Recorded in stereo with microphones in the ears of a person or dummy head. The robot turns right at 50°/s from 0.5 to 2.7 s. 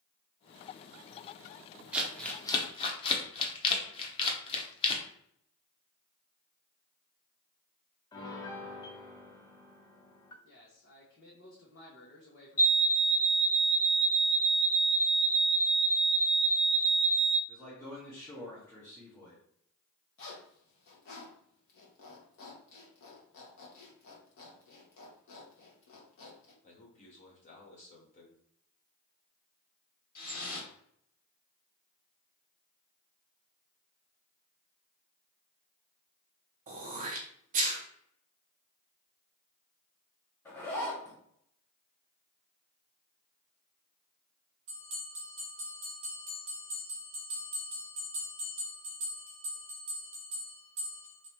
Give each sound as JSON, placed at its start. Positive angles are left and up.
{"t": 1.9, "sound": "crumpling", "side_deg": -10, "distance_m": 0.8}
{"t": 8.1, "sound": "a piano", "side_deg": 25, "distance_m": 0.5}
{"t": 10.4, "sound": "a man speaking", "side_deg": 60, "distance_m": 1.1}
{"t": 12.6, "sound": "a fire alarm", "side_deg": 65, "distance_m": 2.0}
{"t": 17.5, "sound": "a man speaking", "side_deg": 15, "distance_m": 0.8}
{"t": 20.2, "sound": "a zipper", "side_deg": 70, "distance_m": 1.3}
{"t": 26.6, "sound": "a man speaking", "side_deg": 40, "distance_m": 0.8}
{"t": 30.1, "sound": "dripping", "side_deg": 45, "distance_m": 1.7}
{"t": 36.7, "sound": "throat clearing", "side_deg": -35, "distance_m": 0.6}
{"t": 40.5, "sound": "a zipper", "side_deg": 10, "distance_m": 0.9}
{"t": 44.7, "sound": "a bell", "side_deg": -35, "distance_m": 1.1}